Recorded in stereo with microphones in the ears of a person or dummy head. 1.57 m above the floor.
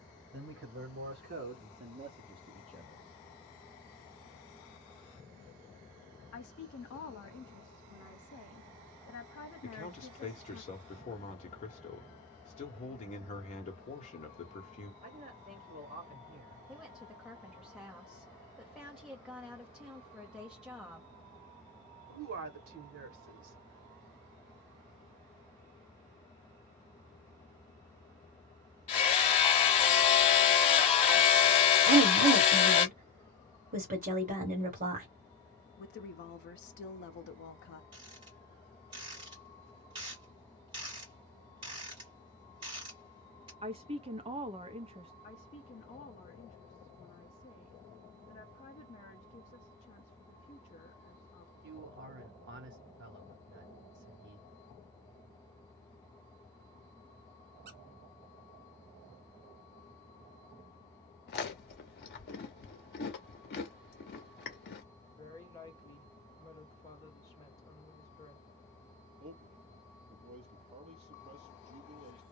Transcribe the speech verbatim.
Then we could learn Morse code and send messages to each other. I speak in all our interests when I say that our private marriage. The Countess placed herself before Monte Cristo, still holding in her hand a portion of the perfume. I do not think he will often hear. We went to the carpenter's house, but found he had gone out of town for a day's job. Who are the two nurses? I don't know what you mean, whispered Jellyband in reply, with the revolver still leveled at Walcott. I speak in all our interests. I speak in all our interests when I say that our private marriage gives us a chance for the future as of... You are an honest fellow, Lieutenant, said he. Very likely, muttered Father De Smet under his breath. Hope the boys will probably suppress jubilation.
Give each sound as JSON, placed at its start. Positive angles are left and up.
{"t": 0.3, "sound": "a man speaking", "side_deg": -65, "distance_m": 1.2}
{"t": 6.3, "sound": "a woman speaking", "side_deg": 80, "distance_m": 0.8}
{"t": 9.6, "sound": "a man speaking", "side_deg": 30, "distance_m": 0.9}
{"t": 15.0, "sound": "a man speaking", "side_deg": -35, "distance_m": 1.3}
{"t": 16.7, "sound": "a woman speaking", "side_deg": -5, "distance_m": 1.1}
{"t": 22.1, "sound": "a woman speaking", "side_deg": -70, "distance_m": 0.9}
{"t": 28.9, "sound": "hammering", "side_deg": 30, "distance_m": 0.6}
{"t": 31.9, "sound": "a woman speaking", "side_deg": -35, "distance_m": 1.3}
{"t": 35.8, "sound": "a woman speaking", "side_deg": 55, "distance_m": 0.7}
{"t": 37.9, "sound": "a rattle", "side_deg": -20, "distance_m": 1.2}
{"t": 43.6, "sound": "a woman speaking", "side_deg": -25, "distance_m": 0.6}
{"t": 45.2, "sound": "a woman speaking", "side_deg": 30, "distance_m": 0.6}
{"t": 51.6, "sound": "a man speaking", "side_deg": -60, "distance_m": 1.0}
{"t": 57.6, "sound": "a squeak", "side_deg": -50, "distance_m": 0.7}
{"t": 61.3, "sound": "chewing", "side_deg": 50, "distance_m": 0.8}
{"t": 65.1, "sound": "a woman speaking", "side_deg": 20, "distance_m": 1.0}
{"t": 69.2, "sound": "a man speaking", "side_deg": -35, "distance_m": 0.8}